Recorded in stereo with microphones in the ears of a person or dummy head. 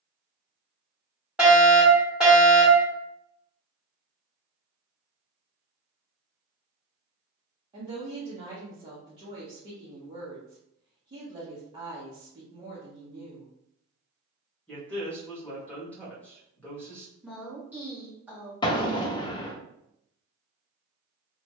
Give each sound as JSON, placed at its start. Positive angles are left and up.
{"t": 1.4, "sound": "a fire alarm", "side_deg": 0, "distance_m": 1.6}
{"t": 7.7, "sound": "a woman speaking", "side_deg": -20, "distance_m": 0.7}
{"t": 14.7, "sound": "a man speaking", "side_deg": 10, "distance_m": 1.3}
{"t": 17.2, "sound": "a woman speaking", "side_deg": -5, "distance_m": 1.2}
{"t": 18.6, "sound": "an explosion", "side_deg": 25, "distance_m": 0.5}